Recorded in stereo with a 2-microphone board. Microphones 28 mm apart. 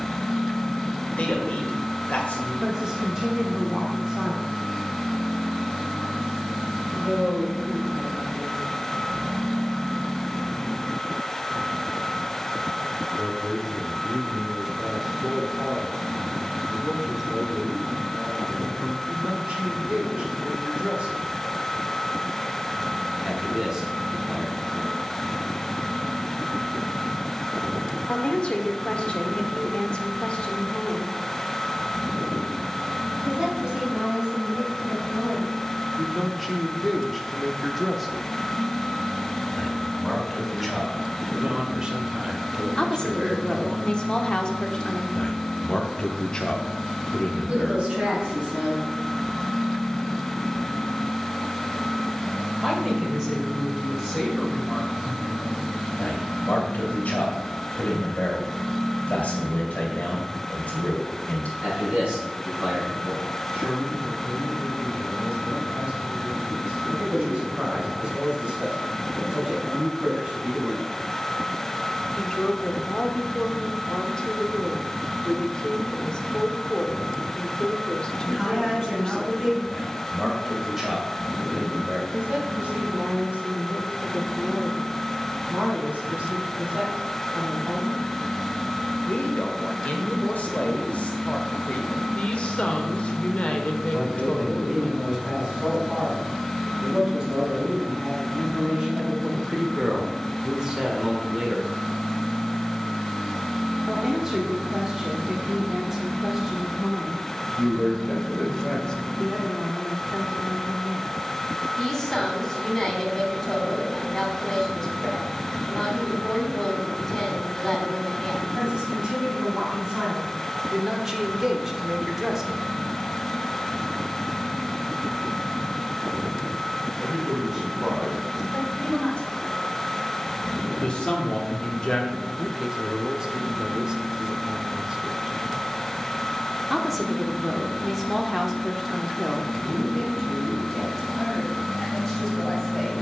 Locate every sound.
1.2 s a man speaking: 55° left (ahead or behind), 1.9 m
2.6 s a woman speaking: 25° right (ahead or behind), 1.0 m
6.9 s a woman speaking: 5° right (ahead or behind), 2.5 m
13.2 s a man speaking: 15° right (ahead or behind), 0.9 m
19.1 s a man speaking: 45° right (ahead or behind), 1.7 m
23.2 s a man speaking: 25° right (ahead or behind), 0.9 m
28.1 s a woman speaking: 40° left (ahead or behind), 1.1 m
33.2 s a woman speaking: 30° right (ahead or behind), 3.5 m
36.0 s a man speaking: centre (ahead or behind), 0.7 m
39.5 s a man speaking: centre (ahead or behind), 2.5 m
41.4 s a man speaking: 30° right (ahead or behind), 1.3 m
42.8 s a woman speaking: 30° left (ahead or behind), 1.0 m
45.1 s a man speaking: 25° left (ahead or behind), 0.7 m
47.5 s a woman speaking: 35° right (ahead or behind), 3.5 m
52.6 s a woman speaking: 20° right (ahead or behind), 2 m
56.0 s a man speaking: 65° left (ahead or behind), 2.5 m
61.6 s a man speaking: 65° right (ahead or behind), 4 m
63.5 s a man speaking: 75° right (ahead or behind), 3.5 m
66.9 s a man speaking: 55° right (ahead or behind), 3 m
72.2 s a woman speaking: 30° left (ahead or behind), 0.8 m
78.2 s a woman speaking: 25° right (ahead or behind), 3.5 m
79.7 s a man speaking: 10° right (ahead or behind), 1.9 m
82.1 s a woman speaking: 65° right (ahead or behind), 3 m
89.0 s a man speaking: 60° left (ahead or behind), 1.4 m
92.2 s a woman speaking: 50° left (ahead or behind), 1.2 m
93.9 s a man speaking: 30° right (ahead or behind), 3.5 m
99.2 s a man speaking: 25° right (ahead or behind), 1.5 m
103.9 s a woman speaking: 20° right (ahead or behind), 1.2 m
107.5 s a man speaking: 25° left (ahead or behind), 1.8 m
109.0 s a woman speaking: 20° right (ahead or behind), 1.1 m
111.8 s a woman speaking: 10° left (ahead or behind), 2.5 m
118.5 s a woman speaking: 35° right (ahead or behind), 3.5 m
120.7 s a man speaking: 15° right (ahead or behind), 1.1 m
127.0 s a man speaking: 15° right (ahead or behind), 2 m
128.5 s a woman speaking: 40° left (ahead or behind), 1.7 m
130.8 s a man speaking: 30° left (ahead or behind), 1.0 m
132.3 s a man speaking: 25° right (ahead or behind), 0.9 m
136.7 s a woman speaking: 5° right (ahead or behind), 0.8 m
139.5 s a man speaking: 10° left (ahead or behind), 2.5 m